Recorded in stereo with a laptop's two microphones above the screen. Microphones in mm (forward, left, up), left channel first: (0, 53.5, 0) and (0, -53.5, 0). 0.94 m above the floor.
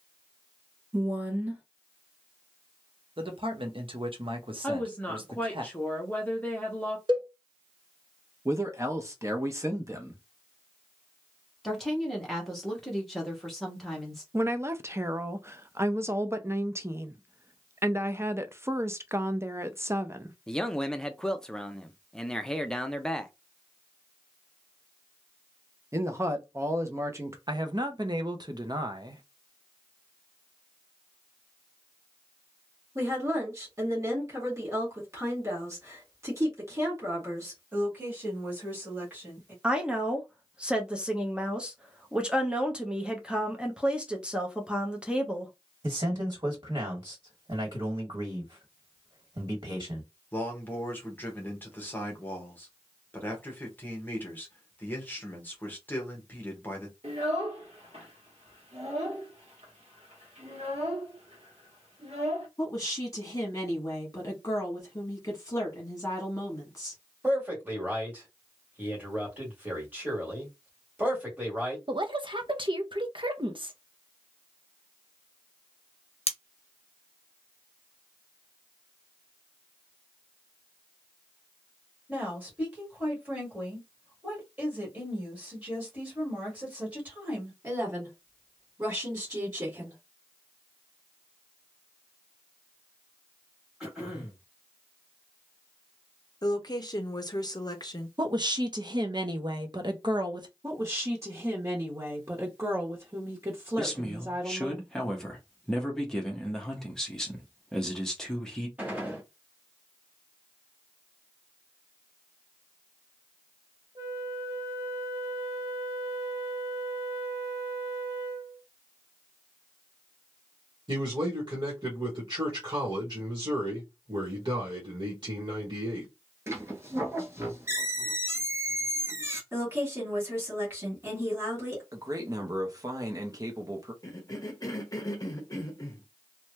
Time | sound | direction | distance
0.9 | a woman speaking | 15° right (ahead or behind) | 0.8 m
3.2 | a man speaking | 60° right (ahead or behind) | 0.8 m
4.6 | a woman speaking | 15° left (ahead or behind) | 0.6 m
7.1 | a cowbell | 50° right (ahead or behind) | 1.4 m
8.4 | a man speaking | 30° right (ahead or behind) | 0.9 m
11.6 | a woman speaking | 5° left (ahead or behind) | 0.9 m
14.3 | a woman speaking | 25° right (ahead or behind) | 0.5 m
20.5 | a man speaking | 5° left (ahead or behind) | 0.5 m
25.9 | a man speaking | 30° right (ahead or behind) | 0.6 m
27.5 | a man speaking | 45° right (ahead or behind) | 0.6 m
33.0 | a woman speaking | 30° right (ahead or behind) | 1.8 m
37.7 | a woman speaking | 15° right (ahead or behind) | 1.9 m
39.6 | a woman speaking | 10° right (ahead or behind) | 0.7 m
45.8 | a man speaking | 55° right (ahead or behind) | 1.5 m
50.3 | a man speaking | 20° left (ahead or behind) | 1.0 m
57.0 | a child speaking | 80° right | 0.9 m
62.6 | a woman speaking | 35° left (ahead or behind) | 1.5 m
67.2 | a man speaking | 15° right (ahead or behind) | 1.7 m
71.9 | a woman speaking | 55° right (ahead or behind) | 0.6 m
76.3 | cutlery clinking | 80° left | 0.6 m
82.1 | a woman speaking | 15° right (ahead or behind) | 1.8 m
87.6 | a woman speaking | 30° right (ahead or behind) | 1.7 m
93.8 | throat clearing | 10° right (ahead or behind) | 1.8 m
96.4 | a woman speaking | 40° left (ahead or behind) | 0.6 m
98.2 | a woman speaking | 45° right (ahead or behind) | 0.7 m
100.6 | a woman speaking | 35° right (ahead or behind) | 1.2 m
103.8 | a man speaking | 5° left (ahead or behind) | 0.8 m
108.8 | a gunshot | 15° right (ahead or behind) | 1.1 m
114.0 | a flute | 45° right (ahead or behind) | 1.3 m
120.9 | a man speaking | 45° right (ahead or behind) | 1.2 m
126.5 | a squeak | 25° right (ahead or behind) | 1.0 m
129.5 | a woman speaking | 25° right (ahead or behind) | 1.9 m
131.9 | a man speaking | 35° right (ahead or behind) | 0.7 m
134.0 | a cough | 35° left (ahead or behind) | 0.9 m